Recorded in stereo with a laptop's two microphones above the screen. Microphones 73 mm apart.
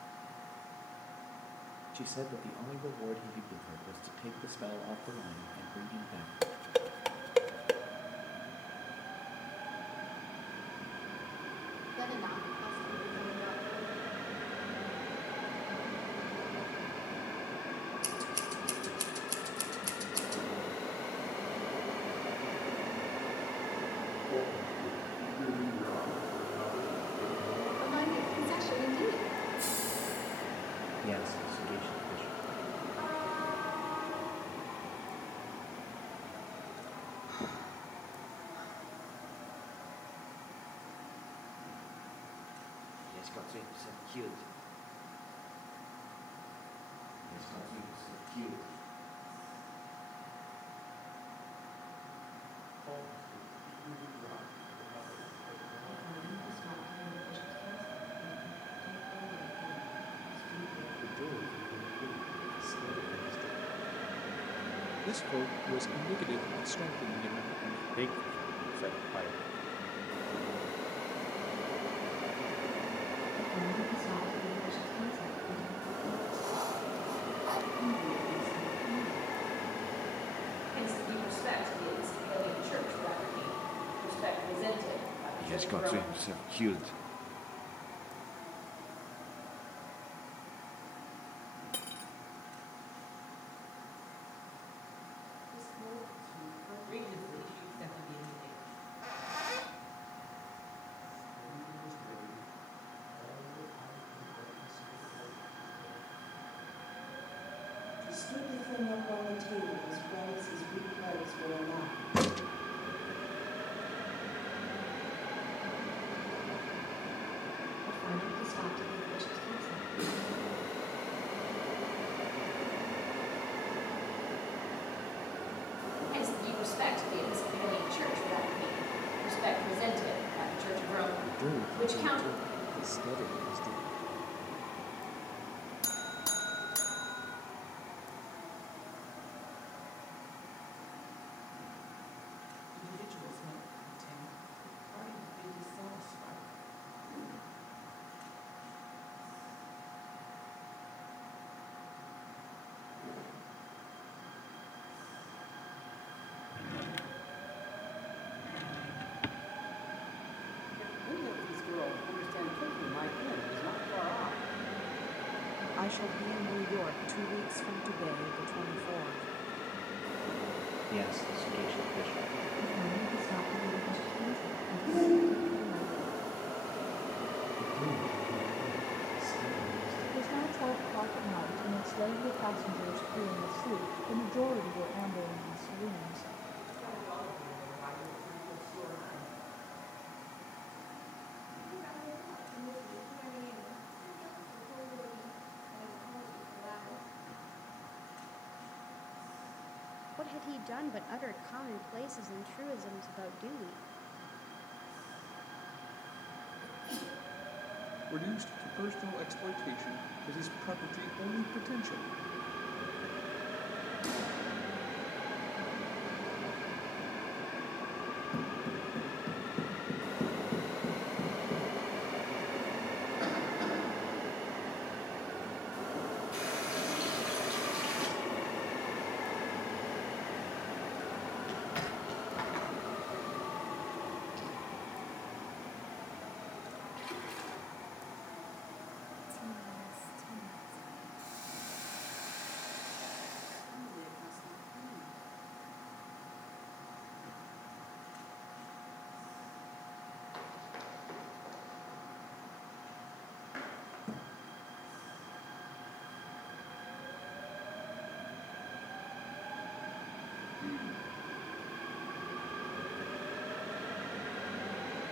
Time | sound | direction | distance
1.9 | a man speaking | 25° right (ahead or behind) | 1.3 m
6.4 | dishes clattering | 5° right (ahead or behind) | 0.7 m
12.0 | a woman speaking | 80° right | 4 m
18.0 | scissors | 70° right (ahead or behind) | 1.6 m
24.3 | a man speaking | 25° left (ahead or behind) | 8.5 m
27.8 | a woman speaking | 80° left | 3.5 m
29.6 | laughter | 30° right (ahead or behind) | 3.5 m
31.0 | a man speaking | 35° left (ahead or behind) | 0.9 m
33.0 | a trumpet | 10° left (ahead or behind) | 3 m
37.3 | breathing | 60° left (ahead or behind) | 1.0 m
43.1 | a man speaking | 15° right (ahead or behind) | 2 m
47.2 | a man speaking | 75° right (ahead or behind) | 6.5 m
52.8 | a man speaking | 80° right | 6.5 m
55.9 | a woman speaking | 85° right | 7 m
61.0 | a man speaking | 75° right (ahead or behind) | 2 m
65.0 | a man speaking | centre (ahead or behind) | 0.5 m
68.0 | a man speaking | 30° left (ahead or behind) | 0.6 m
73.4 | a woman speaking | 15° left (ahead or behind) | 5 m
76.3 | writing | 65° right (ahead or behind) | 0.7 m
77.8 | a woman speaking | 20° left (ahead or behind) | 2 m
80.7 | a woman speaking | 25° right (ahead or behind) | 5 m
85.4 | a man speaking | 20° right (ahead or behind) | 0.7 m
91.7 | cutlery clinking | 30° left (ahead or behind) | 0.8 m
95.5 | a woman speaking | 65° right (ahead or behind) | 9.5 m
96.9 | a man speaking | 15° right (ahead or behind) | 4.5 m
98.7 | a squeak | 45° right (ahead or behind) | 2.5 m
101.4 | a man speaking | 60° left (ahead or behind) | 6 m
108.0 | a woman speaking | 55° left (ahead or behind) | 6.5 m
112.1 | a crack | centre (ahead or behind) | 0.6 m
117.9 | a woman speaking | 15° left (ahead or behind) | 4.5 m
120.0 | a snare drum | 25° right (ahead or behind) | 6 m
126.1 | a woman speaking | 60° right (ahead or behind) | 7.5 m
131.2 | a man speaking | 45° right (ahead or behind) | 0.9 m
135.8 | a buzzer | 65° left (ahead or behind) | 2 m
142.7 | a woman speaking | 5° right (ahead or behind) | 4.5 m
147.0 | a whoosh | 55° right (ahead or behind) | 3 m
152.9 | a drawer | 45° left (ahead or behind) | 6.5 m
156.5 | a drawer | 35° left (ahead or behind) | 0.5 m
160.8 | a man speaking | 60° left (ahead or behind) | 2 m
165.8 | a woman speaking | 35° right (ahead or behind) | 0.6 m
170.9 | a man speaking | 10° right (ahead or behind) | 1.1 m
172.6 | a woman speaking | 45° right (ahead or behind) | 1.8 m
174.9 | a shout | 10° left (ahead or behind) | 1.7 m
177.6 | a man speaking | 75° right (ahead or behind) | 7.5 m
180.0 | a woman speaking | 60° left (ahead or behind) | 0.8 m
186.7 | a man speaking | 25° right (ahead or behind) | 4 m
191.6 | a woman speaking | 5° right (ahead or behind) | 6 m
200.2 | a woman speaking | 10° right (ahead or behind) | 0.5 m
206.6 | a sneeze | 75° right (ahead or behind) | 6.5 m
208.1 | a man speaking | 55° right (ahead or behind) | 1.1 m
214.0 | a pop | 65° right (ahead or behind) | 6 m
218.3 | footsteps | 55° left (ahead or behind) | 1.9 m
223.2 | a cough | 75° right (ahead or behind) | 6 m
226.3 | a running tap | 15° right (ahead or behind) | 6.5 m
231.4 | footsteps | 25° left (ahead or behind) | 5.5 m
237.0 | a splash | 10° left (ahead or behind) | 2.5 m
239.3 | a woman speaking | 5° left (ahead or behind) | 1.9 m
241.2 | a hiss | 45° right (ahead or behind) | 7 m
243.7 | a woman speaking | 75° right (ahead or behind) | 2.5 m
250.3 | running footsteps | 15° right (ahead or behind) | 2.5 m
254.1 | a thud | 45° right (ahead or behind) | 5 m
260.6 | throat clearing | 25° right (ahead or behind) | 2.5 m